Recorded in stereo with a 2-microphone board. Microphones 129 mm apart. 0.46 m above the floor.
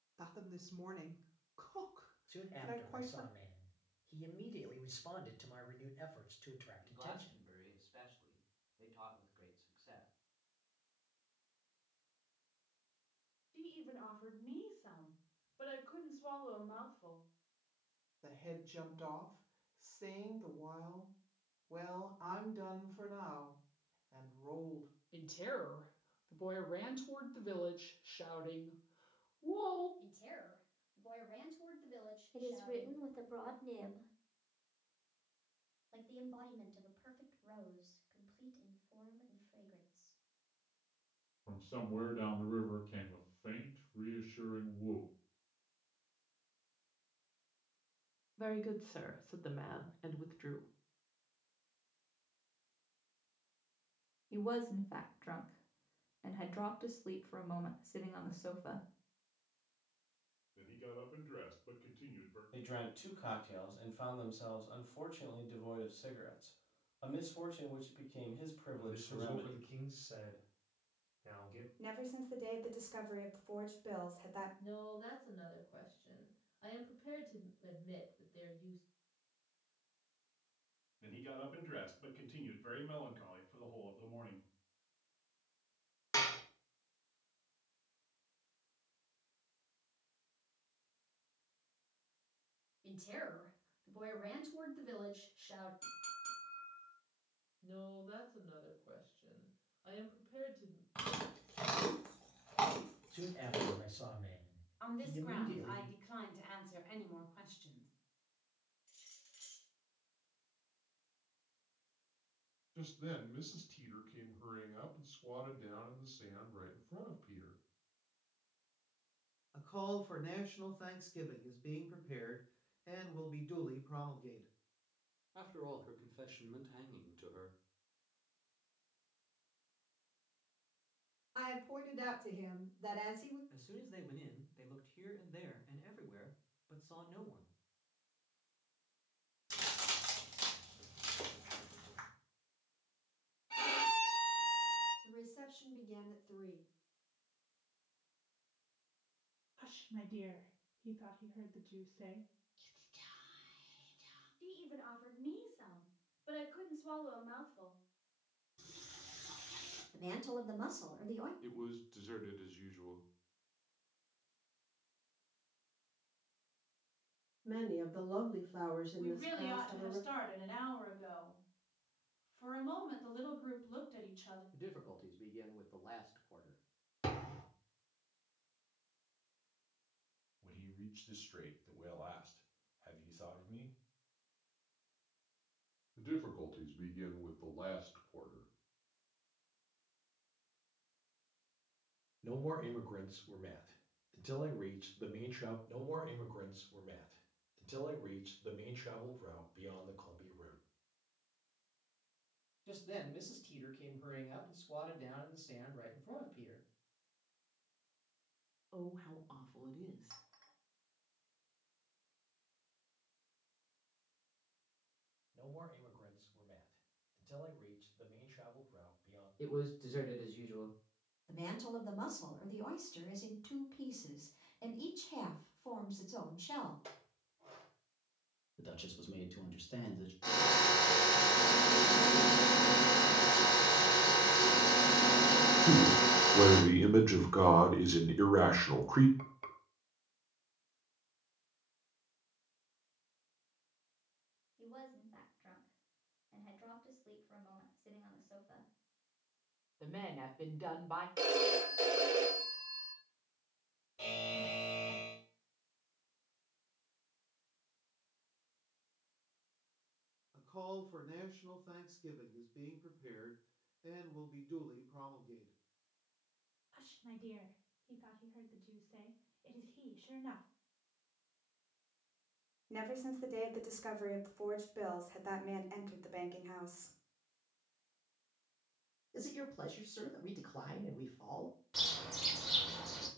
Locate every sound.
0.2 s a woman speaking: 30° right (ahead or behind), 0.7 m
2.3 s a man speaking: 20° left (ahead or behind), 1.2 m
6.8 s a man speaking: 40° right (ahead or behind), 3 m
13.5 s a woman speaking: 60° left (ahead or behind), 1.6 m
18.2 s a woman speaking: 25° right (ahead or behind), 1.4 m
25.1 s a woman speaking: 40° left (ahead or behind), 1.1 m
30.0 s a woman speaking: 35° left (ahead or behind), 3 m
32.3 s a woman speaking: 5° right (ahead or behind), 1.3 m
35.9 s a woman speaking: 30° right (ahead or behind), 2 m
41.5 s a man speaking: 35° left (ahead or behind), 1.9 m
48.4 s a woman speaking: 10° left (ahead or behind), 0.8 m
54.3 s a woman speaking: 20° left (ahead or behind), 0.7 m
60.6 s a man speaking: 50° left (ahead or behind), 1.3 m
62.5 s a man speaking: 55° left (ahead or behind), 2.5 m
68.8 s a man speaking: 65° right (ahead or behind), 1.6 m
71.8 s a woman speaking: 40° right (ahead or behind), 1.3 m
74.6 s a woman speaking: 60° left (ahead or behind), 2.5 m
81.0 s a man speaking: 70° left (ahead or behind), 3 m
86.1 s dishes clattering: 25° left (ahead or behind), 0.7 m
92.8 s a woman speaking: 10° right (ahead or behind), 1.9 m
95.8 s a clink: 45° left (ahead or behind), 3 m
97.6 s a woman speaking: 65° right (ahead or behind), 2 m
101.0 s chewing: 10° left (ahead or behind), 1.2 m
103.1 s a man speaking: 20° right (ahead or behind), 2 m
104.8 s a woman speaking: 15° left (ahead or behind), 1.7 m
108.9 s keys jangling: 55° left (ahead or behind), 1.9 m
112.8 s a man speaking: 50° right (ahead or behind), 3 m
119.5 s a man speaking: 15° left (ahead or behind), 1.0 m
125.3 s a man speaking: 35° right (ahead or behind), 0.9 m
131.3 s a woman speaking: 40° right (ahead or behind), 1.9 m
133.5 s a man speaking: 15° left (ahead or behind), 1.1 m
139.5 s a crack: 30° right (ahead or behind), 2 m
143.5 s a violin: 35° left (ahead or behind), 2.5 m
145.0 s a woman speaking: 45° left (ahead or behind), 2 m
149.6 s a woman speaking: 35° right (ahead or behind), 3 m
152.6 s whispering: 45° right (ahead or behind), 2 m
154.4 s a woman speaking: 60° left (ahead or behind), 3 m
158.6 s a running tap: 75° right (ahead or behind), 1.7 m
159.9 s a woman speaking: 25° right (ahead or behind), 1.2 m
161.4 s a man speaking: centre (ahead or behind), 0.9 m
167.4 s a woman speaking: 20° right (ahead or behind), 1.2 m
169.0 s a woman speaking: 45° left (ahead or behind), 3 m
174.5 s a man speaking: 20° left (ahead or behind), 0.8 m
177.0 s a thud: 40° left (ahead or behind), 2.5 m
180.4 s a man speaking: 30° right (ahead or behind), 2.5 m
186.0 s a man speaking: 35° left (ahead or behind), 1.6 m
192.2 s a man speaking: 10° right (ahead or behind), 0.8 m
195.7 s a man speaking: 55° right (ahead or behind), 1.4 m
202.7 s a man speaking: 70° left (ahead or behind), 3 m
208.7 s a woman speaking: 5° right (ahead or behind), 1.0 m
210.1 s a clink: 35° right (ahead or behind), 1.1 m
215.3 s a man speaking: 40° right (ahead or behind), 3 m
219.4 s a man speaking: 30° left (ahead or behind), 1.1 m
221.3 s a woman speaking: 25° left (ahead or behind), 1.5 m
226.8 s a clink: 55° right (ahead or behind), 2.5 m
228.6 s a man speaking: 50° left (ahead or behind), 1.3 m
230.2 s a drill: 30° left (ahead or behind), 1.2 m
235.6 s a man speaking: 20° right (ahead or behind), 0.8 m
239.2 s frying: 75° right (ahead or behind), 0.6 m
244.6 s a woman speaking: 15° right (ahead or behind), 1.7 m
249.8 s a woman speaking: 15° right (ahead or behind), 1.8 m
251.2 s a phone ringing: 30° right (ahead or behind), 0.7 m
254.0 s a buzzer: 60° left (ahead or behind), 2 m
260.3 s a man speaking: 30° right (ahead or behind), 0.9 m
266.7 s a woman speaking: 50° right (ahead or behind), 2.5 m
272.7 s a woman speaking: 20° right (ahead or behind), 1.0 m
279.1 s a man speaking: 25° left (ahead or behind), 0.8 m
281.7 s a bird: centre (ahead or behind), 1.1 m